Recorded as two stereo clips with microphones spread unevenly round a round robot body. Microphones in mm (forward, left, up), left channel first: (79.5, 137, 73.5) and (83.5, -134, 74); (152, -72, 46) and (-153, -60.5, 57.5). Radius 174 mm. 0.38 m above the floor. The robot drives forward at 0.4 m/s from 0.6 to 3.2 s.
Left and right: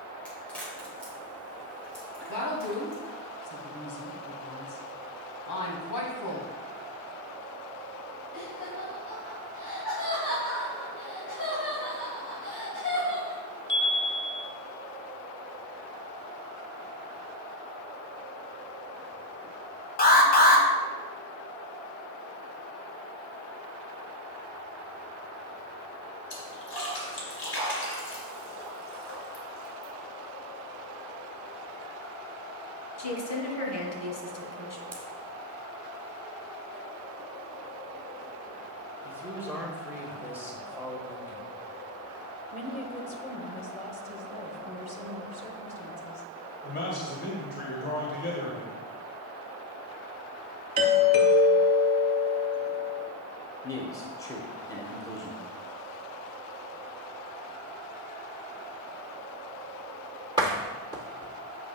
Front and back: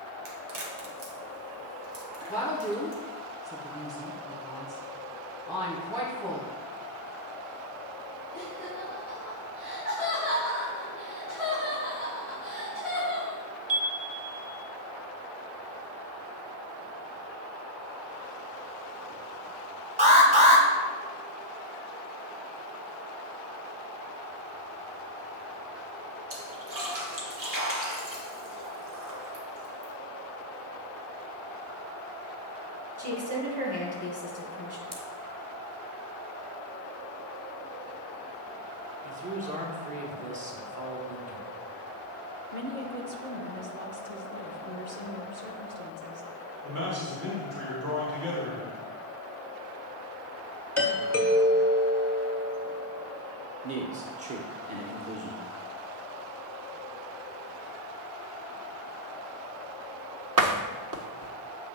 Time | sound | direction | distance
0.2 | a crack | 175° left | 1.4 m
2.3 | a woman speaking | 90° left | 3 m
8.3 | laughter | 130° left | 2.5 m
13.7 | a chime | 130° left | 0.9 m
20.0 | an alarm | 120° left | 1.4 m
26.3 | a splash | 140° left | 1.9 m
33.0 | a woman speaking | 110° left | 1.9 m
34.9 | a pop | 155° right | 2 m
39.0 | a man speaking | 160° right | 1.0 m
42.5 | a woman speaking | 145° left | 1.2 m
46.6 | a man speaking | 150° left | 1.9 m
50.8 | a doorbell | 75° right | 1.4 m
53.6 | a man speaking | 150° left | 0.8 m
60.4 | a door slam | 160° right | 0.7 m